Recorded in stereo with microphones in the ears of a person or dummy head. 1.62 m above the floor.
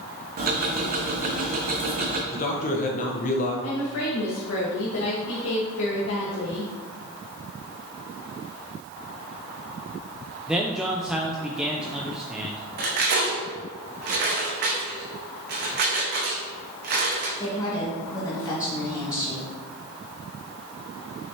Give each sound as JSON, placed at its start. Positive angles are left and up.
{"t": 0.4, "sound": "ticking", "side_deg": -45, "distance_m": 1.0}
{"t": 2.3, "sound": "a man speaking", "side_deg": 40, "distance_m": 1.2}
{"t": 3.6, "sound": "a woman speaking", "side_deg": 85, "distance_m": 1.5}
{"t": 10.5, "sound": "a man speaking", "side_deg": -5, "distance_m": 0.5}
{"t": 12.8, "sound": "cutlery clinking", "side_deg": -45, "distance_m": 1.2}
{"t": 17.4, "sound": "a woman speaking", "side_deg": 25, "distance_m": 2.0}